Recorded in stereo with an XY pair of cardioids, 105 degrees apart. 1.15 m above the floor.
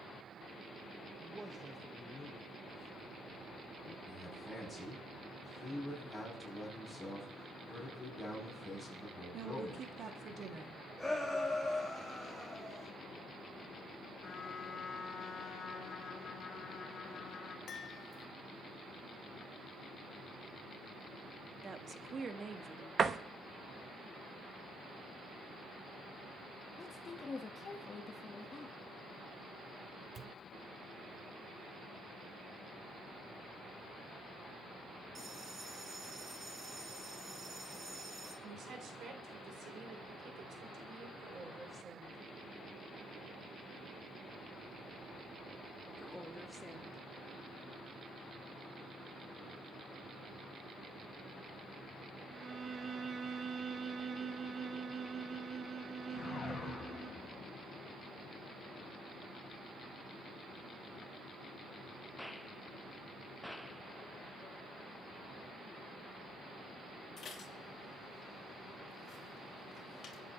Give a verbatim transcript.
What is this that you need? He had fancied he would have to let himself vertically down the face of the whole building. No, we'll keep that for dinner. That was a queer name for this. Let's think it over carefully before we act. Such spread through the city that the tickets were to be order sand. The order sand.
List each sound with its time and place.
1.2 s a man speaking: 30° right, 1.3 m; by 4.0 s 70° left, 3 m
4.1 s a man speaking: 15° left, 7.5 m
9.3 s a woman speaking: 60° right, 2.5 m
11.0 s a shout: 15° left, 5.5 m
14.2 s a trumpet: 55° left, 5.5 m
17.7 s a chime: 60° left, 1.6 m
21.6 s a woman speaking: 40° right, 1.4 m
23.0 s a door slam: 45° right, 0.8 m
26.8 s a woman speaking: 35° left, 1.5 m
30.1 s a pop: 50° right, 1.1 m
35.1 s a bell: 30° right, 6.5 m
38.4 s a woman speaking: 70° right, 4 m
41.2 s a woman speaking: 30° right, 5 m
46.0 s a woman speaking: 10° left, 2.5 m
52.3 s a violin: 40° right, 1.2 m
56.1 s a whoosh: 40° left, 2 m
62.2 s a gunshot: straight ahead, 0.8 m
67.2 s dishes clattering: 55° left, 4 m